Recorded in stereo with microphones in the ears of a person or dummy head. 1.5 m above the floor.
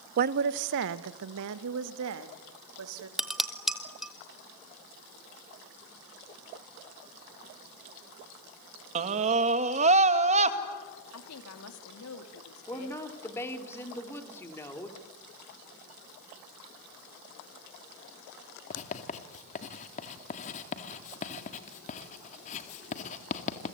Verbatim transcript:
One would have said that the man who was dead was certain. Oh! I think I must have known it was Well, dead. Not the babes in the woods, you know.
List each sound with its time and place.
0.2 s a woman speaking: 40° right (ahead or behind), 0.7 m; by 3.1 s 75° right (ahead or behind), 3 m
3.2 s dishes clattering: 5° right (ahead or behind), 1.1 m
8.9 s a scream: 40° right (ahead or behind), 2 m
11.1 s a woman speaking: 90° left, 3 m
12.7 s a woman speaking: 10° left (ahead or behind), 3 m
18.7 s writing: 35° left (ahead or behind), 2 m